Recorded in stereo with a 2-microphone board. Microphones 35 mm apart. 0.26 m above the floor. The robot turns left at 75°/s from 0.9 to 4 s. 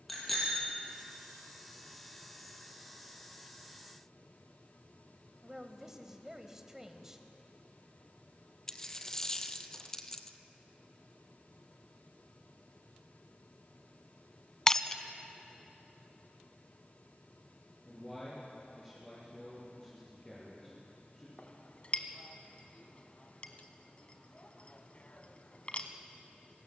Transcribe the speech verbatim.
Well, this is very strange. And why, I should like to know, choose to carry it.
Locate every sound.
0.1 s a bicycle bell: centre (ahead or behind), 6 m
5.4 s a woman speaking: 15° right (ahead or behind), 1.5 m
8.7 s a dropped coin: 15° left (ahead or behind), 1.0 m
14.7 s breaking glass: 20° left (ahead or behind), 0.5 m
17.9 s a man speaking: 15° left (ahead or behind), 5 m
21.4 s a clink: 35° left (ahead or behind), 1.2 m